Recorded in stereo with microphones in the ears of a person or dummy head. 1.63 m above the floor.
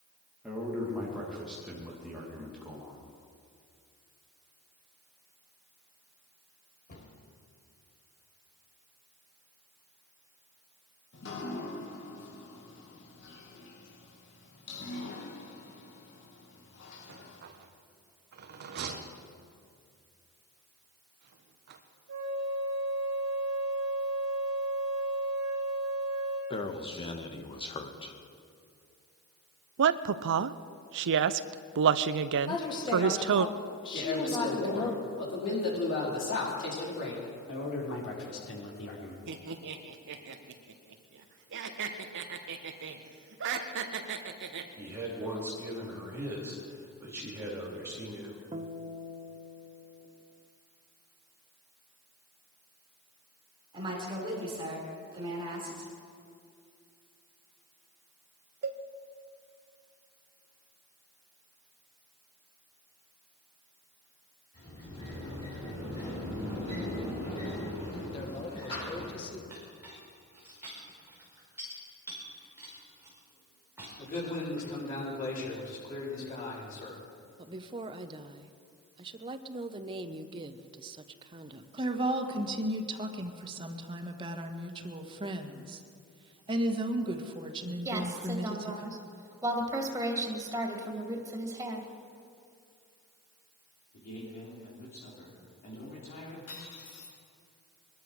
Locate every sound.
0.4 s a man speaking: 5° right (ahead or behind), 2 m
6.9 s a cupboard door: 50° left (ahead or behind), 4 m
11.1 s dripping: 65° left (ahead or behind), 2.5 m
17.1 s a rattle: 55° right (ahead or behind), 1.1 m
22.1 s a flute: 70° right (ahead or behind), 4.5 m
26.5 s a man speaking: 25° left (ahead or behind), 1.6 m
29.8 s a woman speaking: 65° right (ahead or behind), 0.6 m
32.5 s a woman speaking: 30° left (ahead or behind), 2 m
33.9 s a man speaking: 60° left (ahead or behind), 4.5 m
37.5 s a man speaking: 80° left, 4.5 m
39.3 s laughter: 65° right (ahead or behind), 1.4 m
44.8 s a man speaking: 15° right (ahead or behind), 4 m
48.5 s a guitar: 30° right (ahead or behind), 0.9 m
53.7 s a woman speaking: 25° right (ahead or behind), 4 m
58.6 s a cowbell: 55° right (ahead or behind), 1.0 m
64.5 s a sliding door: 25° left (ahead or behind), 8 m
68.1 s a man speaking: 35° left (ahead or behind), 2.5 m
69.5 s a clink: 15° right (ahead or behind), 4.5 m
74.0 s a man speaking: 50° left (ahead or behind), 6.5 m
77.4 s a woman speaking: 25° right (ahead or behind), 0.9 m
81.7 s a woman speaking: 25° right (ahead or behind), 1.5 m
87.8 s a woman speaking: 15° right (ahead or behind), 2 m
93.9 s a man speaking: 45° left (ahead or behind), 4.5 m
96.5 s cutlery clinking: 75° left (ahead or behind), 7 m